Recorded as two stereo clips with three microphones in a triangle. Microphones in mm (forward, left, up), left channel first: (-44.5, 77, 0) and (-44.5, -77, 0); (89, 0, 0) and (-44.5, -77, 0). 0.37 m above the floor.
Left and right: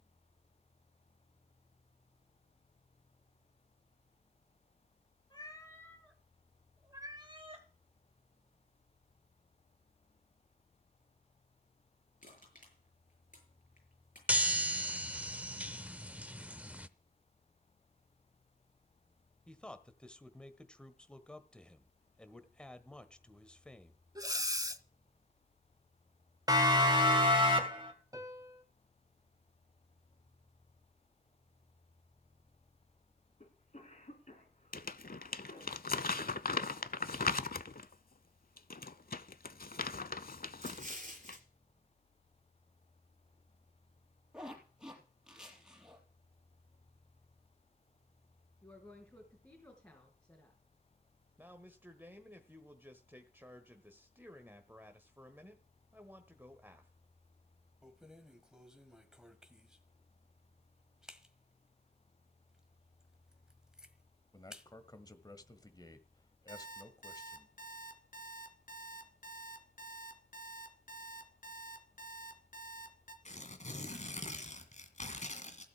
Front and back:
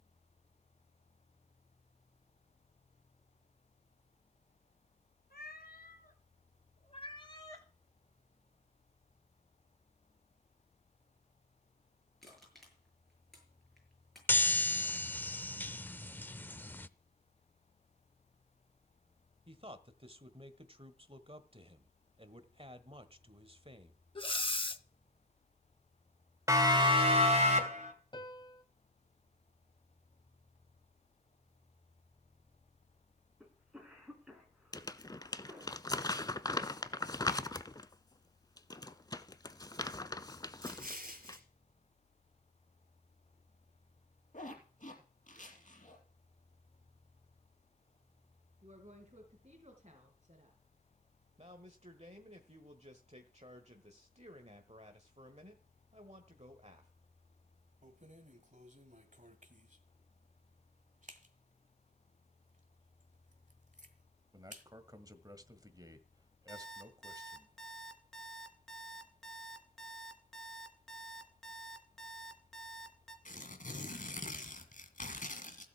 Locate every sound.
5.3 s a cat meowing: 30° left, 2 m; by 7.7 s 40° right, 2 m
12.2 s crushing: 120° left, 7 m
14.3 s a chime: 25° right, 0.6 m
19.5 s a man speaking: 170° left, 1.4 m
24.1 s breathing: 25° right, 0.7 m
26.5 s a siren: 110° right, 2 m; by 27.9 s 140° right, 3.5 m
28.1 s a piano: 25° right, 1.5 m
33.4 s a cough: 125° left, 5 m
34.7 s crumpling: 90° left, 0.5 m
40.6 s an explosion: 125° right, 3 m
44.3 s a zipper: 5° right, 4 m
48.6 s a woman speaking: 160° left, 3.5 m
51.4 s a man speaking: 160° right, 1.3 m
57.8 s keys jangling: 175° right, 1.5 m
64.3 s a man speaking: 150° left, 1.6 m
66.5 s an alarm clock: 115° left, 2.5 m
73.2 s tearing paper: 55° left, 1.9 m